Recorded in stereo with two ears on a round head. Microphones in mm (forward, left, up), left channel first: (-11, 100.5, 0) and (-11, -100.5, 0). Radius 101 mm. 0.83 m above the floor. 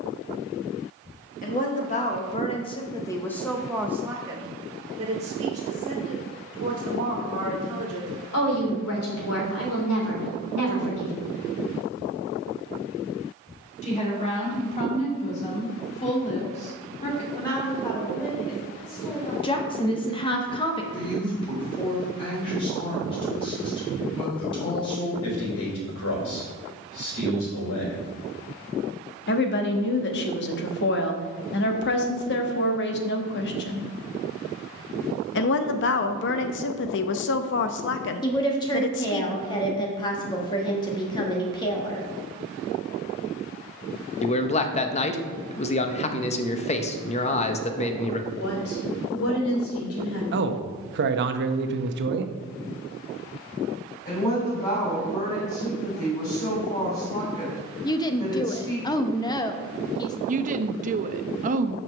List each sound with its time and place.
1.4 s a woman speaking: 40° left (ahead or behind), 1.4 m; by 8.1 s 40° right (ahead or behind), 2.5 m
8.3 s a woman speaking: 75° left (ahead or behind), 3 m
13.8 s a woman speaking: 30° left (ahead or behind), 2.5 m
17.4 s a woman speaking: 20° left (ahead or behind), 3 m
19.4 s a woman speaking: 20° left (ahead or behind), 1.0 m
20.9 s a man speaking: 25° left (ahead or behind), 3.5 m
25.2 s a man speaking: 70° left (ahead or behind), 3.5 m
29.3 s a woman speaking: 50° left (ahead or behind), 1.0 m
35.4 s a woman speaking: 55° left (ahead or behind), 0.5 m
38.2 s a woman speaking: 20° left (ahead or behind), 1.4 m
44.2 s a man speaking: 30° left (ahead or behind), 0.7 m
48.3 s a woman speaking: 70° left (ahead or behind), 3.5 m
50.3 s a man speaking: 50° right (ahead or behind), 0.8 m
54.0 s a woman speaking: 35° left (ahead or behind), 4 m
57.8 s a woman speaking: 15° left (ahead or behind), 0.5 m
60.3 s a woman speaking: 35° right (ahead or behind), 0.5 m